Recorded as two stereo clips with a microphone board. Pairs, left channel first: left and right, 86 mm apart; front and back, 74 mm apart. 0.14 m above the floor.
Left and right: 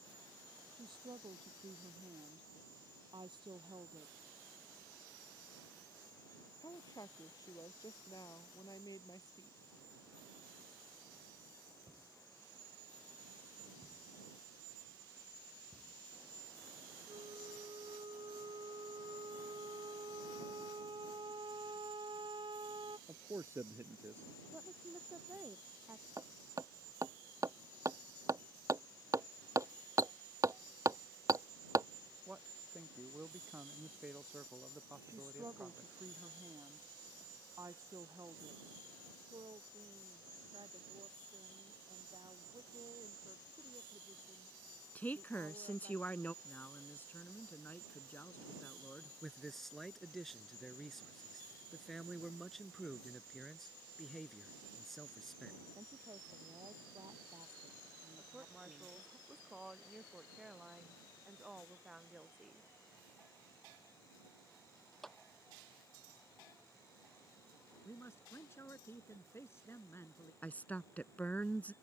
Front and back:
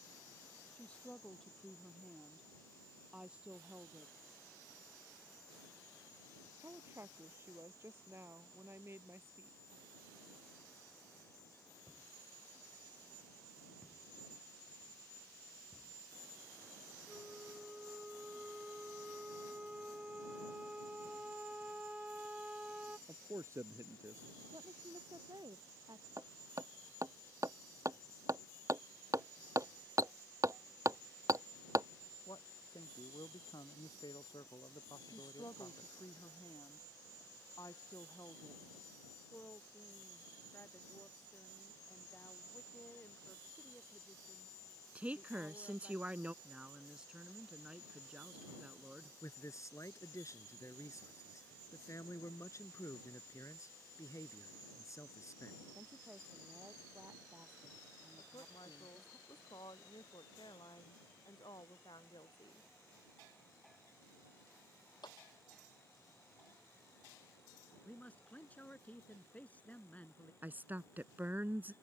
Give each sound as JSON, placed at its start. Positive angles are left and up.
{"t": 0.7, "sound": "a woman speaking", "azimuth_deg": -70}
{"t": 6.6, "sound": "a woman speaking", "azimuth_deg": 125}
{"t": 11.9, "sound": "a thud", "azimuth_deg": -75}
{"t": 17.1, "sound": "a flute", "azimuth_deg": -105}
{"t": 23.1, "sound": "a man speaking", "azimuth_deg": -140}
{"t": 24.5, "sound": "a woman speaking", "azimuth_deg": -155}
{"t": 26.2, "sound": "hammering", "azimuth_deg": -140}
{"t": 32.3, "sound": "a man speaking", "azimuth_deg": -15}
{"t": 35.0, "sound": "a woman speaking", "azimuth_deg": -40}
{"t": 39.3, "sound": "a woman speaking", "azimuth_deg": -65}
{"t": 45.0, "sound": "a woman speaking", "azimuth_deg": 135}
{"t": 46.4, "sound": "a man speaking", "azimuth_deg": 115}
{"t": 49.2, "sound": "a man speaking", "azimuth_deg": 5}
{"t": 55.8, "sound": "a woman speaking", "azimuth_deg": -120}
{"t": 58.2, "sound": "a woman speaking", "azimuth_deg": -5}
{"t": 65.0, "sound": "a clap", "azimuth_deg": 5}
{"t": 67.8, "sound": "a man speaking", "azimuth_deg": 55}
{"t": 70.4, "sound": "a woman speaking", "azimuth_deg": 145}